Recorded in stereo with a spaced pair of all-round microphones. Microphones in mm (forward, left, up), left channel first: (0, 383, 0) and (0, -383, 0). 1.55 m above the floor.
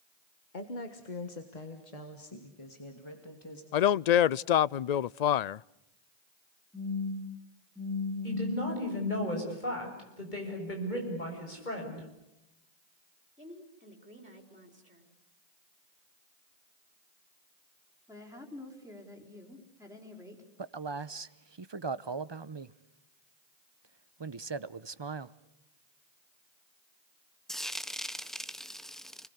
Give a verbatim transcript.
Edna experienced a pang of jealousy because he had ripped into his... I don't dare to stop and build a fire. He did not even know as a fact that they had been written by his friend. Jimmy and the Green-Eyed Monster. But I have no fear that you, at any rate... But alas, he forgot all about me. Wendy said it with a smile.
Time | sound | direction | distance
0.5 | a woman speaking | 80° left | 1.6 m
3.7 | a man speaking | 65° left (ahead or behind) | 0.5 m
6.7 | a phone buzzing | 5° left (ahead or behind) | 4 m
8.2 | a woman speaking | 85° left | 7 m
13.4 | a woman speaking | 10° right (ahead or behind) | 4.5 m
18.1 | a woman speaking | 5° right (ahead or behind) | 4.5 m
20.6 | a man speaking | 35° right (ahead or behind) | 0.8 m
27.5 | frying | centre (ahead or behind) | 0.5 m